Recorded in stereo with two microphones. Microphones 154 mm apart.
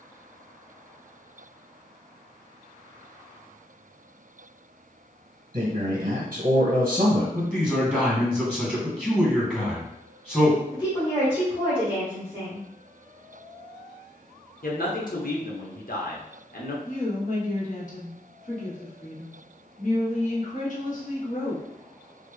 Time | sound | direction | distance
5.5 | a man speaking | 65° right (ahead or behind) | 1.5 m
7.3 | a man speaking | 10° left (ahead or behind) | 1.5 m
10.7 | a woman speaking | 20° left (ahead or behind) | 1.3 m
14.6 | a man speaking | 70° left (ahead or behind) | 1.0 m
16.9 | a woman speaking | 55° left (ahead or behind) | 1.2 m